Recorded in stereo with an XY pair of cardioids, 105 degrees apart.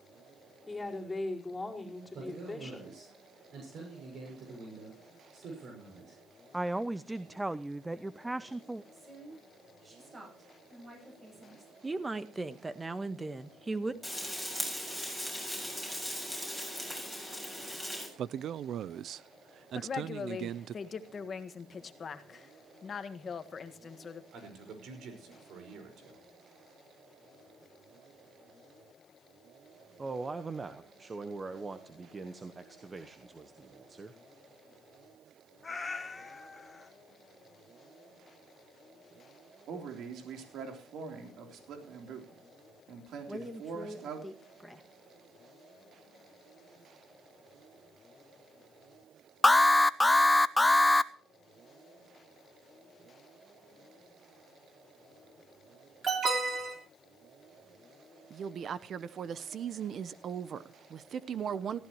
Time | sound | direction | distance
0.7 | a woman speaking | 20° left | 5 m
2.1 | a man speaking | 55° right | 6.5 m
6.5 | a woman speaking | 5° right | 0.6 m
8.9 | a woman speaking | 25° right | 10 m
11.8 | a woman speaking | 10° right | 1.2 m
14.0 | frying | straight ahead | 7 m
18.2 | a man speaking | 55° right | 0.5 m
19.8 | a woman speaking | 45° left | 1.6 m
24.3 | a man speaking | 65° right | 5 m
30.0 | a man speaking | 20° right | 1.1 m
35.6 | a cat meowing | 30° left | 2.5 m
39.7 | a man speaking | 65° right | 3.5 m
43.3 | a woman speaking | 5° left | 1.7 m
49.4 | an alarm | 15° left | 0.6 m
56.0 | an alarm | 35° right | 4 m
58.3 | a woman speaking | 45° right | 0.9 m